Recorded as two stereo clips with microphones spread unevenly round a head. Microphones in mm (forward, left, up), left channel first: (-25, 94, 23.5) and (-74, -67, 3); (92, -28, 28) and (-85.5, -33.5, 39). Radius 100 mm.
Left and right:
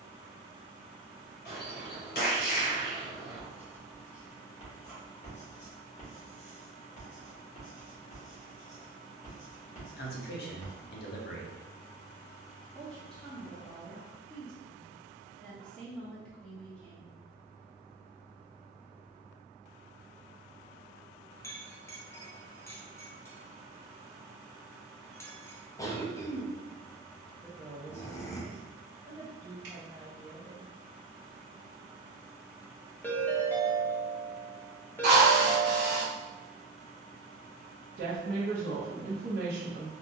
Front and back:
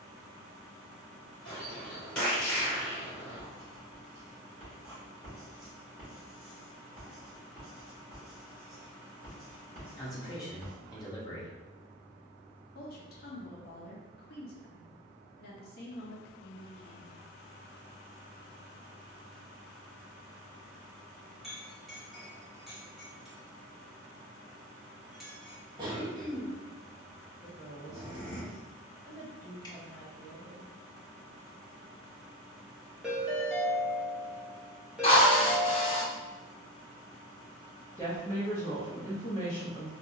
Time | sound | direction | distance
1.4 | a bird | 90° left | 1.6 m
3.4 | writing | 115° left | 1.8 m
10.0 | a man speaking | 75° left | 0.7 m
12.8 | a woman speaking | 5° right | 0.7 m
21.4 | a clink | 100° left | 0.6 m
25.8 | a cough | 125° left | 0.7 m
27.4 | a woman speaking | 55° left | 0.7 m
29.6 | dripping | 70° right | 0.8 m
33.0 | a ringtone | 110° left | 0.7 m
35.0 | a drill | 55° right | 1.0 m
38.0 | a woman speaking | 75° right | 0.7 m